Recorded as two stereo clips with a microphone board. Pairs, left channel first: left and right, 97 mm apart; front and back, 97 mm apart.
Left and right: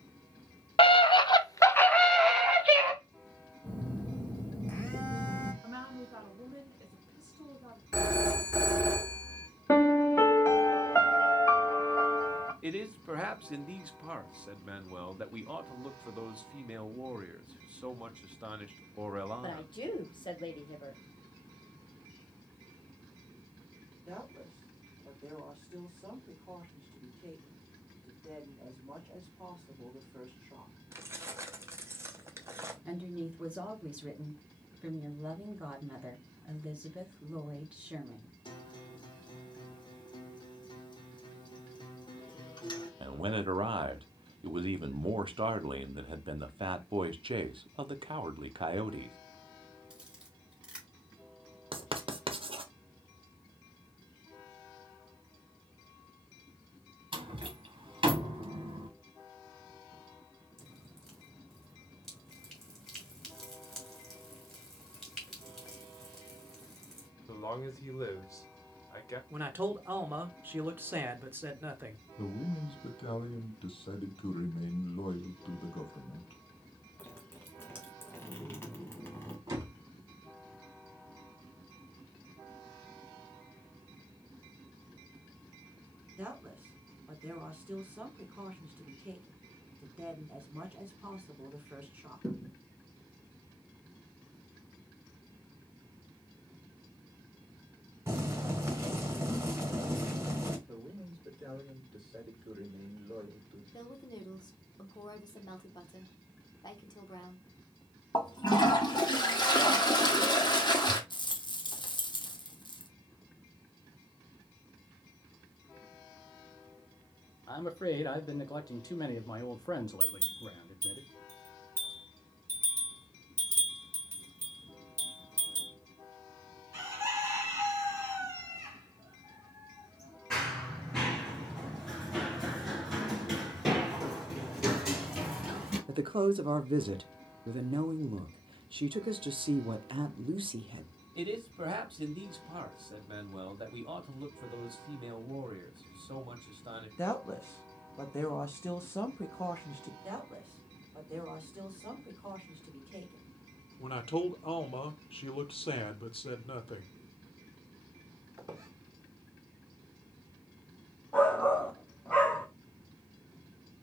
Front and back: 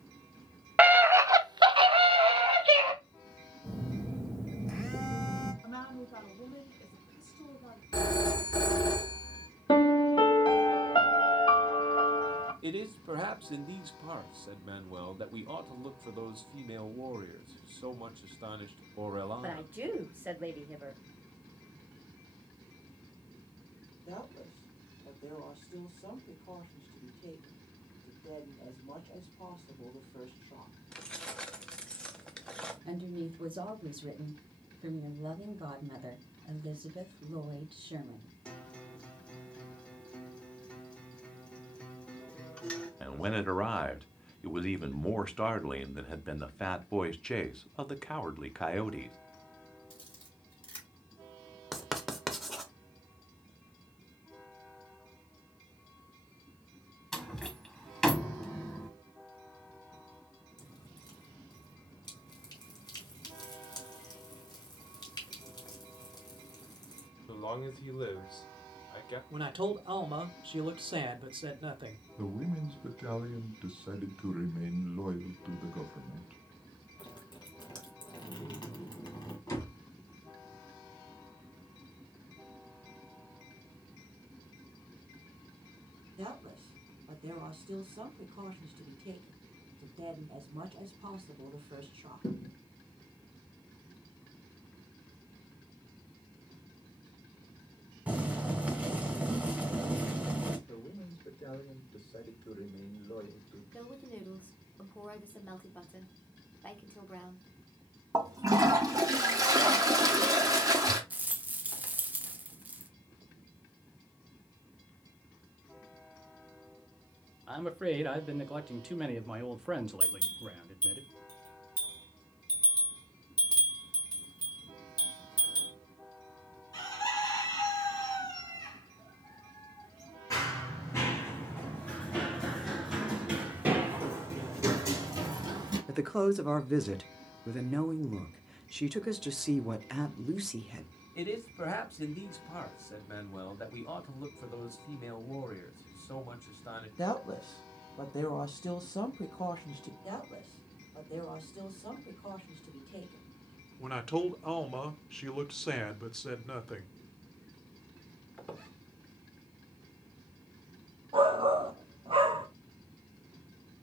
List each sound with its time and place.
0.8 s a scream: 105° left, 0.7 m; by 2.9 s 160° right, 0.8 m
3.6 s a phone buzzing: 90° left, 1.3 m
5.6 s a woman speaking: 40° right, 2.5 m
7.9 s a phone ringing: 35° right, 3 m
9.7 s a piano: 30° left, 0.7 m
12.6 s a man speaking: 165° right, 0.6 m
19.4 s a woman speaking: 110° left, 1.1 m
24.1 s a woman speaking: 15° right, 2.0 m
30.9 s keys jangling: 75° right, 0.7 m
32.9 s a woman speaking: 165° right, 1.6 m
38.5 s a guitar: 75° left, 0.8 m
43.0 s a man speaking: 80° right, 0.6 m
49.9 s a camera shutter: 10° right, 2.5 m
51.7 s writing: 90° right, 0.8 m
57.1 s a door slam: 85° right, 1.0 m
60.6 s dripping: 5° left, 2.0 m
67.3 s a man speaking: 35° left, 1.0 m
69.3 s a man speaking: 160° right, 0.8 m
72.2 s a man speaking: 100° left, 1.1 m
77.0 s dripping: 25° left, 1.6 m
79.5 s a door slam: 45° right, 2.0 m
86.2 s a woman speaking: 165° right, 1.6 m
92.2 s a thud: 5° left, 2.5 m
98.1 s boiling: 120° right, 1.6 m
100.7 s a man speaking: 5° right, 2.5 m
103.7 s a woman speaking: 70° left, 0.9 m
108.1 s a toilet flushing: 130° left, 1.0 m
111.1 s a rattle: 110° left, 0.6 m
117.5 s a man speaking: 100° left, 0.8 m
120.0 s a bell: 35° right, 2.5 m
126.7 s a bird: 35° right, 2.5 m
130.3 s running footsteps: 10° left, 2 m; by 135.8 s 170° right, 2.5 m
135.9 s a woman speaking: 95° right, 0.6 m
141.2 s a man speaking: 60° right, 1.1 m
147.0 s a woman speaking: 30° left, 0.6 m
150.0 s a woman speaking: 20° right, 2.5 m
153.8 s a man speaking: 85° left, 0.8 m
158.4 s a squeak: 70° right, 1.1 m
161.1 s a shout: 165° left, 0.9 m